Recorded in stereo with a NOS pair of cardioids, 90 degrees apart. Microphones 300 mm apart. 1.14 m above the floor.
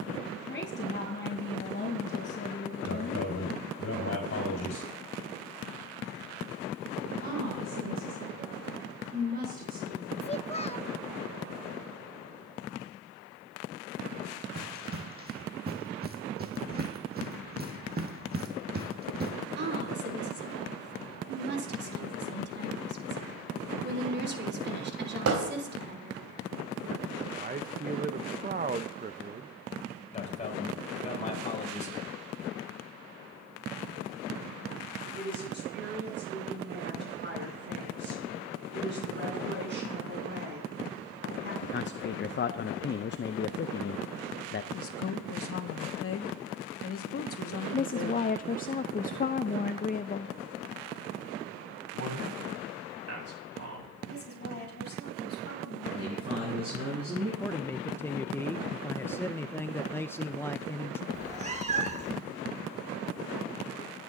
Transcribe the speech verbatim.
Grace did not mind being alone until Sylvia returned. No, no, my apologies. Ah, said Missus Pepper. You must excuse me. Ah, said Missus Pepper. You must excuse this untimeliness visit. When the nursery is finished, I shall insist on her. I feel it a proud privilege. Doctor Felton, no, my apologies. It is experience leading man to higher things. It is the revelation of the way. Concentrate your thought on a pain which may be afflicting you. That his coat was hung on the peg, and his boots was on the Missus Wyatt herself was far more agreeable. Missus Wyatt herself was far more agreeable. Miss Ramsey, according to me, continued he, if I have said anything that may seem like any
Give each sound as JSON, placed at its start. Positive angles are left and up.
{"t": 0.5, "sound": "a woman speaking", "azimuth_deg": 35, "distance_m": 9.0}
{"t": 2.8, "sound": "a man speaking", "azimuth_deg": 45, "distance_m": 4.5}
{"t": 7.2, "sound": "a woman speaking", "azimuth_deg": -30, "distance_m": 4.0}
{"t": 10.2, "sound": "a child speaking", "azimuth_deg": 20, "distance_m": 0.9}
{"t": 14.6, "sound": "running footsteps", "azimuth_deg": -30, "distance_m": 3.5}
{"t": 19.6, "sound": "a woman speaking", "azimuth_deg": -35, "distance_m": 3.5}
{"t": 25.3, "sound": "hammering", "azimuth_deg": -50, "distance_m": 3.0}
{"t": 27.4, "sound": "a man speaking", "azimuth_deg": -30, "distance_m": 1.0}
{"t": 30.1, "sound": "a man speaking", "azimuth_deg": 20, "distance_m": 5.0}
{"t": 35.1, "sound": "a woman speaking", "azimuth_deg": -30, "distance_m": 9.5}
{"t": 41.6, "sound": "a man speaking", "azimuth_deg": 35, "distance_m": 0.8}
{"t": 44.7, "sound": "a woman speaking", "azimuth_deg": 45, "distance_m": 2.5}
{"t": 47.7, "sound": "a woman speaking", "azimuth_deg": 25, "distance_m": 0.6}
{"t": 51.9, "sound": "a man speaking", "azimuth_deg": -50, "distance_m": 7.5}
{"t": 54.1, "sound": "a woman speaking", "azimuth_deg": 30, "distance_m": 8.0}
{"t": 55.9, "sound": "a man speaking", "azimuth_deg": -20, "distance_m": 8.0}
{"t": 57.4, "sound": "a man speaking", "azimuth_deg": 5, "distance_m": 0.6}
{"t": 61.1, "sound": "a cat meowing", "azimuth_deg": -20, "distance_m": 1.4}